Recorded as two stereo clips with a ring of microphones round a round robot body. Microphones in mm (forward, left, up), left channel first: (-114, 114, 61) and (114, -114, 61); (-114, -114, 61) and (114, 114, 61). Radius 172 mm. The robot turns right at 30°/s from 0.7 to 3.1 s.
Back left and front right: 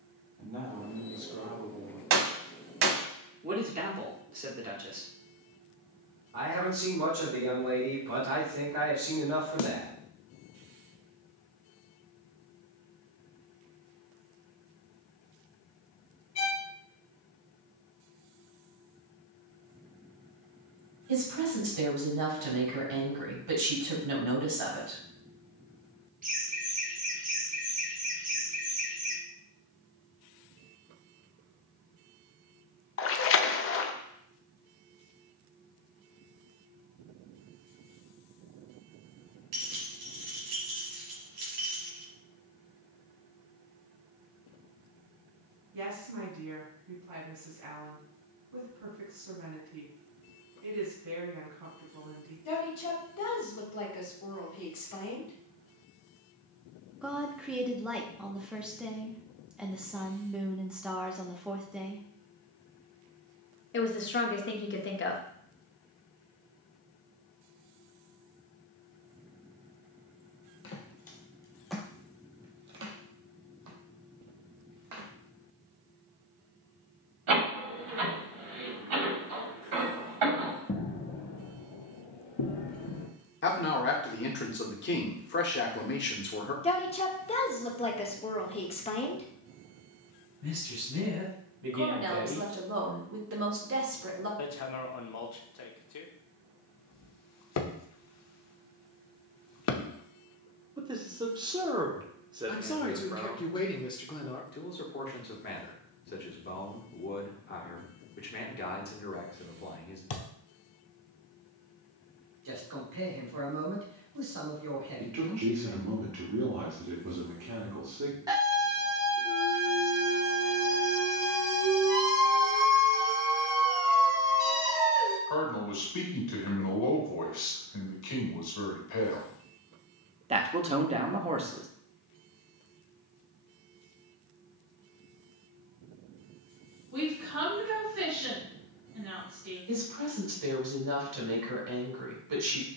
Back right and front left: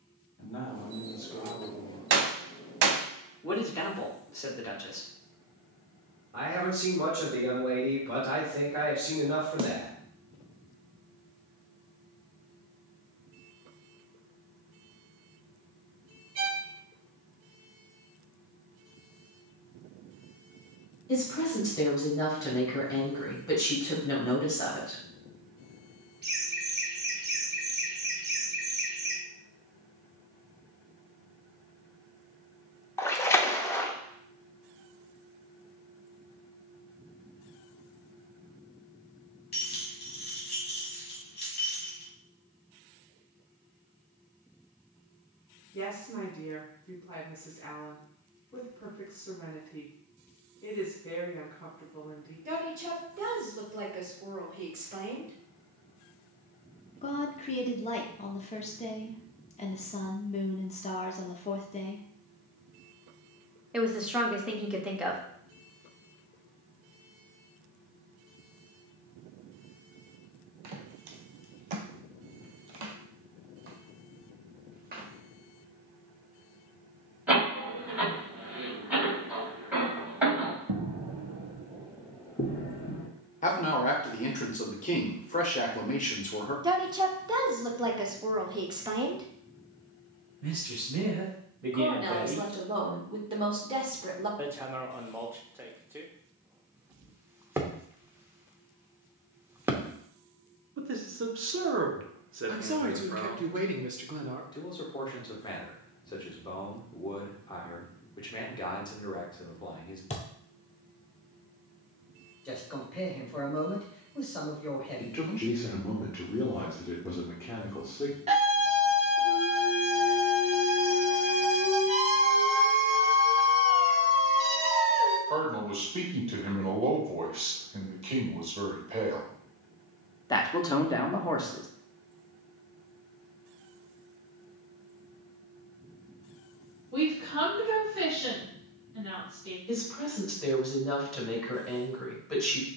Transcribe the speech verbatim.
No, I mean, describe it to me. "What is Dapple?" said the Duchess. "I haven't seen much of the young lady, but I think I have seen enough for that." His presence there was enough to make her angry, but she took no notice of it. "Yes, my dear," replied Missus Allen, with perfect serenity. "It is very uncomfortable indeed." "Johnny Chuck does look like a squirrel!" he exclaimed. God created light on the first day, and the sun, moon, and stars on the fourth day. It was the strongest thing he could think of. Half an hour after the entrance of the king, fresh acclamations were heard. "Johnny Chuck does look like a squirrel!" he exclaimed. "Mister Smith," began Coronel Betty. was left alone with the most desperate luck. Sledgehammer on Mulch, take two. "But this is absurd," said I'm Andrew sorry to have kept you waiting, Mister Glenark. Tools are portions of matter, such as bone, wood, iron, which man guides and directs in applying his... Just compare him for a moment with some of your heavy... It took Jason a moment to realize that it was a mechanical signal. Cardinal was speaking to him in a low voice, and the king was very pale. That will tone down the horses. "We've come to go fishing," announced Davy. His presence there was enough to make her angry, but she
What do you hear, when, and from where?
0.4 s a man speaking: 100° right, 2.0 m; by 2.0 s 60° right, 2.0 m
2.1 s a gunshot: 10° right, 1.0 m; by 3.0 s 15° left, 1.0 m
3.4 s a man speaking: 65° right, 1.5 m
6.3 s a man speaking: 15° right, 2.5 m
9.6 s a snare drum: 120° left, 0.6 m
16.4 s a violin: 90° left, 1.2 m
21.1 s a woman speaking: 55° right, 2.5 m
26.2 s laughter: 5° left, 1.2 m
33.0 s a splash: 145° left, 0.6 m
39.5 s keys jangling: 65° right, 2.5 m
45.7 s a woman speaking: 60° right, 2.5 m
52.5 s a woman speaking: 95° left, 2.0 m
57.0 s a woman speaking: 125° right, 0.7 m
63.7 s a woman speaking: 130° left, 0.9 m
70.6 s footsteps: 80° left, 1.0 m; by 75.1 s 20° right, 2 m
77.3 s a door slam: 40° right, 2.5 m
80.7 s footsteps: 70° left, 1.2 m; by 83.1 s 170° left, 1.3 m
83.4 s a man speaking: 170° left, 1.2 m
86.6 s a woman speaking: 100° left, 0.9 m
90.4 s a man speaking: 35° right, 2.5 m
91.7 s a woman speaking: 25° right, 1.8 m
94.4 s hammering: 125° left, 0.8 m
100.8 s a man speaking: 25° left, 0.9 m
102.5 s a man speaking: 75° left, 0.8 m
104.5 s a man speaking: 160° left, 1.3 m
110.1 s a thud: 155° left, 0.7 m
112.5 s a man speaking: 50° right, 2 m
115.0 s a man speaking: 55° right, 1.1 m
118.3 s a scream: 15° left, 1.1 m
125.3 s a man speaking: 115° left, 1.7 m
130.3 s a man speaking: 75° right, 0.8 m
136.9 s a woman speaking: 5° right, 2.5 m
139.7 s a woman speaking: 45° right, 2.5 m